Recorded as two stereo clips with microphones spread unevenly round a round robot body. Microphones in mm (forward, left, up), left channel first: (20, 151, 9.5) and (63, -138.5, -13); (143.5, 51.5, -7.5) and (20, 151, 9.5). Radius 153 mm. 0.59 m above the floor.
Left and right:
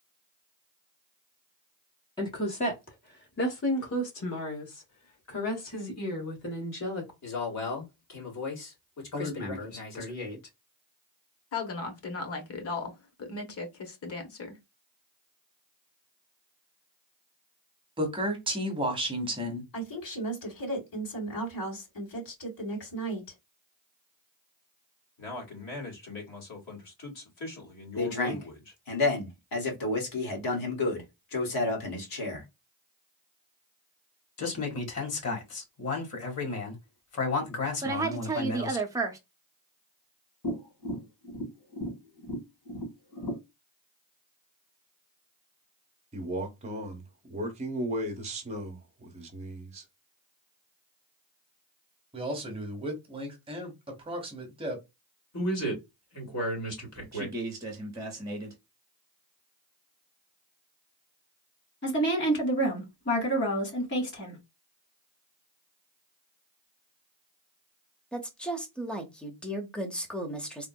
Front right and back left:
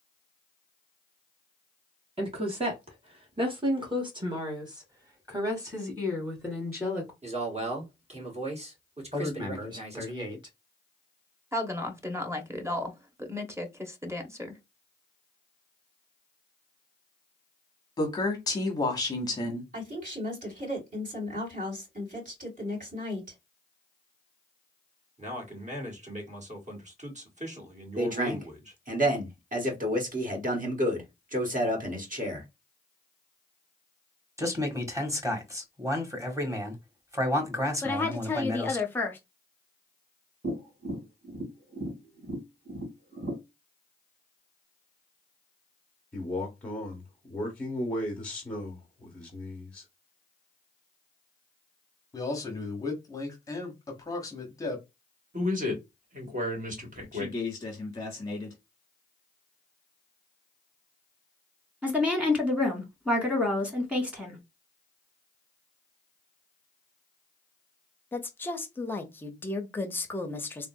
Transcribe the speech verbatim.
And Cosette, nestling close to Marius, caressed his ear with an angelic... Is all well? Came a voice, which Crispin recognized. thirty-eight. Kalganov did not like it at all, but Mitya kissed the dancer. Booker T. Washington. I think she must have hid it in some outhouse and fetched it the next night. Now I can manage to make myself understood sufficiently in your they drank, language. And then, as if the whiskey had done him good, Joe sat up in his chair. Just make me ten scythes, one for every man, for I want the grass. But I had to tell you the other first. He walked on, working away the snow with his knees. We also knew the width, length, and approximate depth. Who is it? Inquired Mister Pickwick. She gazed at him fascinated. As the man entered the room, Margaret arose and faced him. That's just like you, dear good schoolmistress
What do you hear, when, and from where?
2.2 s a woman speaking: 170° left, 1.2 m; by 7.1 s 65° left, 2.5 m
7.2 s a man speaking: 100° left, 1.8 m
9.1 s a man speaking: 80° left, 2 m
11.5 s a woman speaking: 65° left, 1.0 m
18.0 s a woman speaking: 35° right, 1.0 m
19.7 s a woman speaking: 105° left, 2.5 m
25.2 s a man speaking: 105° left, 1.7 m
28.0 s a man speaking: 110° left, 1.6 m
34.4 s a man speaking: 70° left, 1.5 m
37.8 s a woman speaking: 45° right, 0.5 m
40.4 s tapping: 125° left, 1.7 m
46.1 s a man speaking: 100° right, 0.8 m
52.1 s a man speaking: 50° right, 1.0 m
55.3 s a man speaking: 120° left, 1.7 m
57.1 s a man speaking: 25° right, 1.3 m
61.8 s a woman speaking: 55° left, 1.6 m
68.1 s a woman speaking: 5° left, 0.7 m